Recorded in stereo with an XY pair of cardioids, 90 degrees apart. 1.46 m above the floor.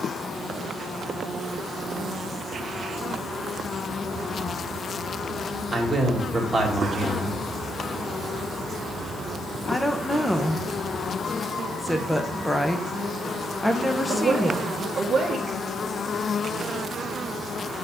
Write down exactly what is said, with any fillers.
I will, replied Morgiana. I don't know, said Button-Bright. I've never seen him. Awake!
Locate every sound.
5.7 s a man speaking: 15° right, 2.5 m
9.7 s a woman speaking: 10° left, 1.0 m
14.1 s a woman speaking: 35° right, 1.6 m